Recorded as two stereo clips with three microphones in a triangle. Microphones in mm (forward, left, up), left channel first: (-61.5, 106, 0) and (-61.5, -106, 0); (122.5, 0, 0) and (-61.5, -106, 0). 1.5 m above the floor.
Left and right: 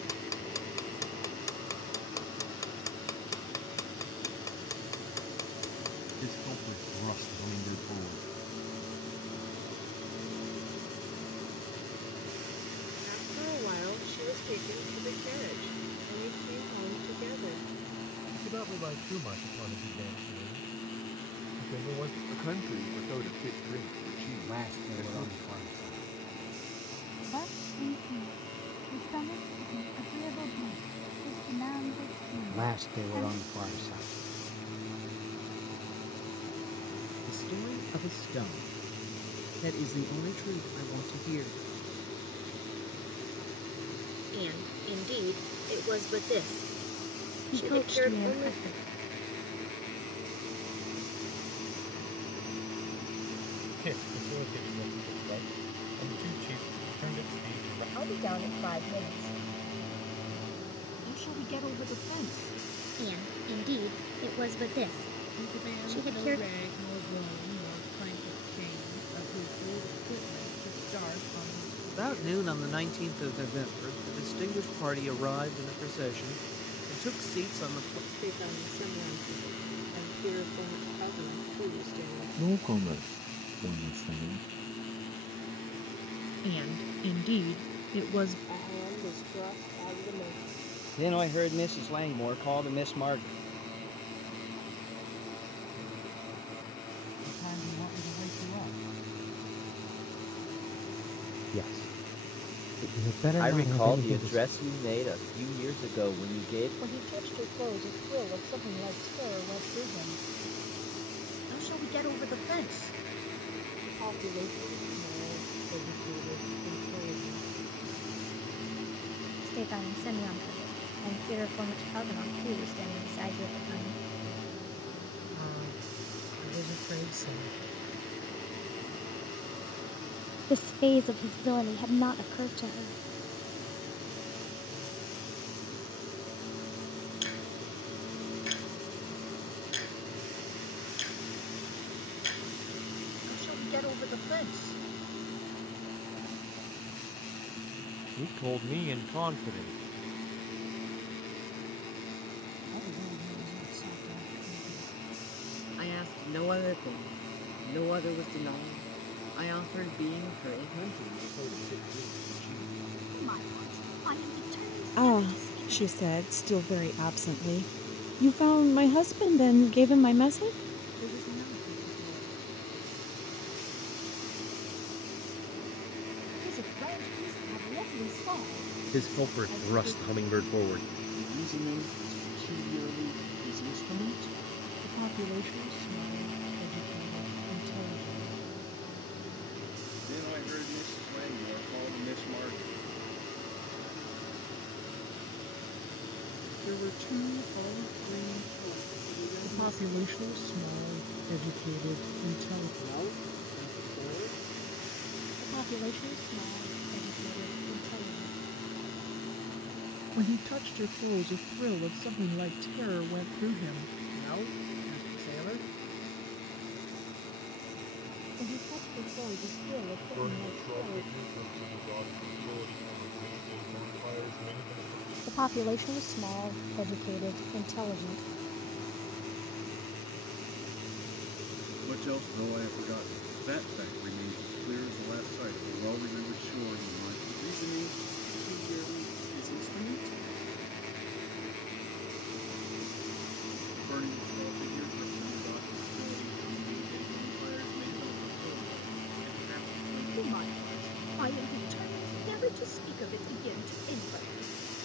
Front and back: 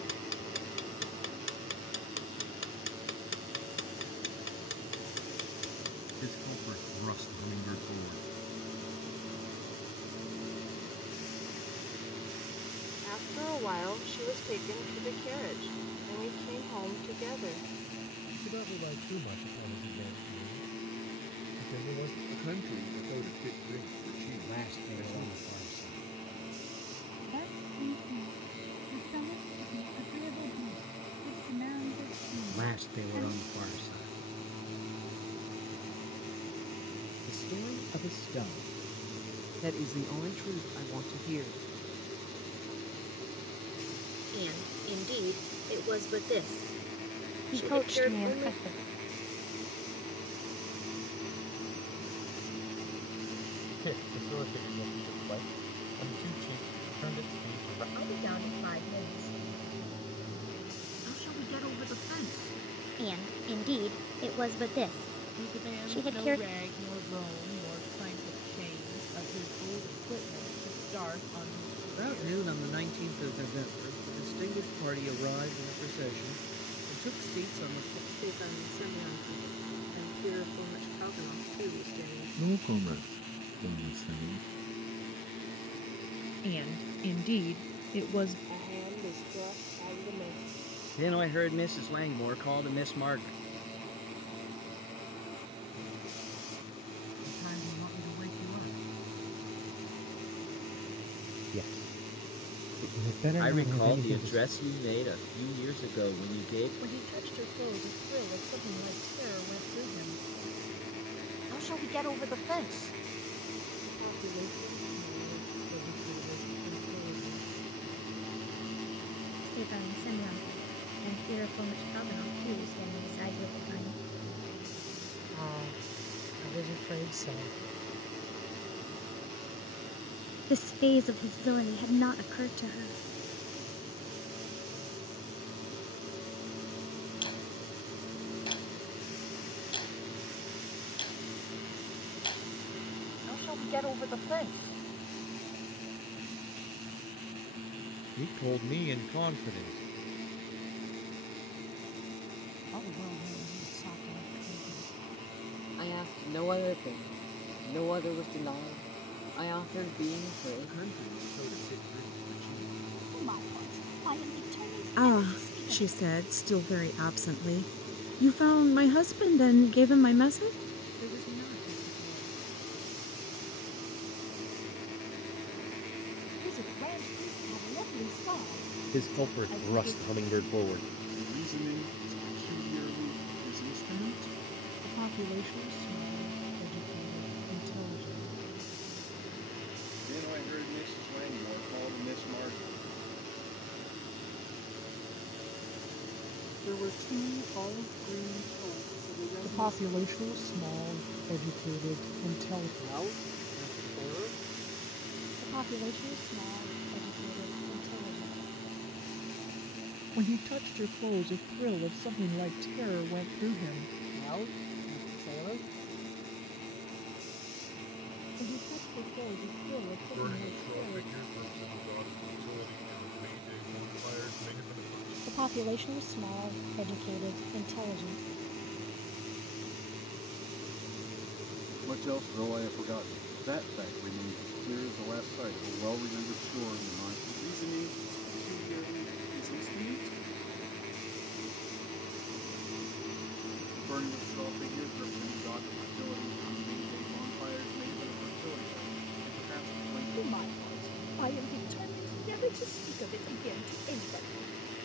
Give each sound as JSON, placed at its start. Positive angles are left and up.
{"t": 0.1, "sound": "ticking", "azimuth_deg": 15}
{"t": 6.2, "sound": "a man speaking", "azimuth_deg": 40}
{"t": 13.0, "sound": "a woman speaking", "azimuth_deg": -55}
{"t": 18.3, "sound": "a man speaking", "azimuth_deg": -10}
{"t": 22.3, "sound": "a man speaking", "azimuth_deg": 170}
{"t": 24.3, "sound": "a man speaking", "azimuth_deg": -15}
{"t": 27.3, "sound": "a woman speaking", "azimuth_deg": 165}
{"t": 32.3, "sound": "a man speaking", "azimuth_deg": -165}
{"t": 37.3, "sound": "a man speaking", "azimuth_deg": 75}
{"t": 39.6, "sound": "a woman speaking", "azimuth_deg": 125}
{"t": 44.3, "sound": "a woman speaking", "azimuth_deg": -120}
{"t": 47.5, "sound": "a woman speaking", "azimuth_deg": 120}
{"t": 53.7, "sound": "a man speaking", "azimuth_deg": -40}
{"t": 58.0, "sound": "a woman speaking", "azimuth_deg": 20}
{"t": 61.0, "sound": "a woman speaking", "azimuth_deg": 35}
{"t": 63.0, "sound": "a woman speaking", "azimuth_deg": -65}
{"t": 65.4, "sound": "a woman speaking", "azimuth_deg": 125}
{"t": 71.9, "sound": "a man speaking", "azimuth_deg": 180}
{"t": 78.1, "sound": "a woman speaking", "azimuth_deg": -135}
{"t": 82.4, "sound": "a man speaking", "azimuth_deg": -150}
{"t": 86.4, "sound": "a woman speaking", "azimuth_deg": 80}
{"t": 88.5, "sound": "a woman speaking", "azimuth_deg": 155}
{"t": 91.0, "sound": "a man speaking", "azimuth_deg": 35}
{"t": 97.2, "sound": "a man speaking", "azimuth_deg": 40}
{"t": 101.5, "sound": "a man speaking", "azimuth_deg": 165}
{"t": 103.4, "sound": "a man speaking", "azimuth_deg": 10}
{"t": 106.8, "sound": "a woman speaking", "azimuth_deg": -160}
{"t": 111.5, "sound": "a woman speaking", "azimuth_deg": 120}
{"t": 113.9, "sound": "a woman speaking", "azimuth_deg": -150}
{"t": 119.5, "sound": "a woman speaking", "azimuth_deg": 0}
{"t": 125.3, "sound": "a woman speaking", "azimuth_deg": -75}
{"t": 130.5, "sound": "a woman speaking", "azimuth_deg": 25}
{"t": 137.2, "sound": "a finger snap", "azimuth_deg": 95}
{"t": 143.3, "sound": "a woman speaking", "azimuth_deg": 110}
{"t": 148.2, "sound": "a man speaking", "azimuth_deg": -10}
{"t": 152.7, "sound": "a woman speaking", "azimuth_deg": -45}
{"t": 155.8, "sound": "a man speaking", "azimuth_deg": 95}
{"t": 160.6, "sound": "a man speaking", "azimuth_deg": 35}
{"t": 163.1, "sound": "a woman speaking", "azimuth_deg": -90}
{"t": 165.0, "sound": "a woman speaking", "azimuth_deg": 35}
{"t": 171.0, "sound": "a woman speaking", "azimuth_deg": 55}
{"t": 176.4, "sound": "a woman speaking", "azimuth_deg": -30}
{"t": 178.9, "sound": "a man speaking", "azimuth_deg": 75}
{"t": 181.2, "sound": "a man speaking", "azimuth_deg": -155}
{"t": 184.8, "sound": "a woman speaking", "azimuth_deg": -125}
{"t": 190.1, "sound": "a man speaking", "azimuth_deg": -110}
{"t": 196.7, "sound": "a woman speaking", "azimuth_deg": 105}
{"t": 199.4, "sound": "a woman speaking", "azimuth_deg": -75}
{"t": 202.8, "sound": "a man speaking", "azimuth_deg": 125}
{"t": 205.4, "sound": "a woman speaking", "azimuth_deg": 145}
{"t": 210.2, "sound": "a woman speaking", "azimuth_deg": -110}
{"t": 214.2, "sound": "a man speaking", "azimuth_deg": 90}
{"t": 218.4, "sound": "a woman speaking", "azimuth_deg": -25}
{"t": 220.0, "sound": "a man speaking", "azimuth_deg": -145}
{"t": 225.3, "sound": "a woman speaking", "azimuth_deg": 165}
{"t": 231.8, "sound": "a man speaking", "azimuth_deg": -80}
{"t": 237.3, "sound": "a man speaking", "azimuth_deg": 60}
{"t": 243.8, "sound": "a man speaking", "azimuth_deg": -75}
{"t": 250.2, "sound": "a woman speaking", "azimuth_deg": 75}